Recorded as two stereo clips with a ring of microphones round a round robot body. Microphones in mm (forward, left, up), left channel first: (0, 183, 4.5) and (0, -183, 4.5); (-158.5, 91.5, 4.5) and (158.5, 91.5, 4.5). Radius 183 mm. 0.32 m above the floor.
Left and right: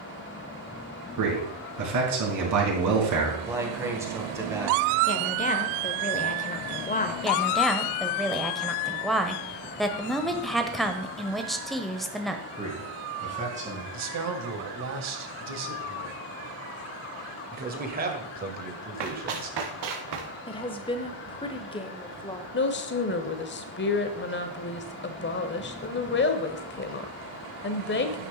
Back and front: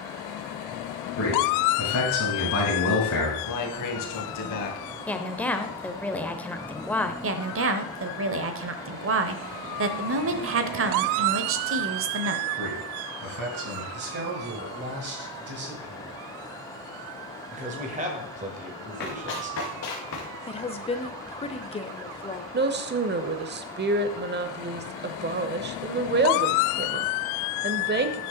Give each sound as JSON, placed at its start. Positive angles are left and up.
{"t": 1.2, "sound": "a man speaking", "azimuth_deg": -130, "distance_m": 4.5}
{"t": 3.5, "sound": "a man speaking", "azimuth_deg": -170, "distance_m": 2.5}
{"t": 5.1, "sound": "a woman speaking", "azimuth_deg": 105, "distance_m": 1.0}
{"t": 7.2, "sound": "a woman speaking", "azimuth_deg": 0, "distance_m": 1.0}
{"t": 12.6, "sound": "a man speaking", "azimuth_deg": -20, "distance_m": 3.5}
{"t": 13.9, "sound": "a man speaking", "azimuth_deg": -55, "distance_m": 1.8}
{"t": 17.5, "sound": "a man speaking", "azimuth_deg": -50, "distance_m": 1.7}
{"t": 19.0, "sound": "running footsteps", "azimuth_deg": -115, "distance_m": 2.5}
{"t": 20.5, "sound": "a woman speaking", "azimuth_deg": 145, "distance_m": 0.9}
{"t": 22.5, "sound": "a woman speaking", "azimuth_deg": 40, "distance_m": 1.1}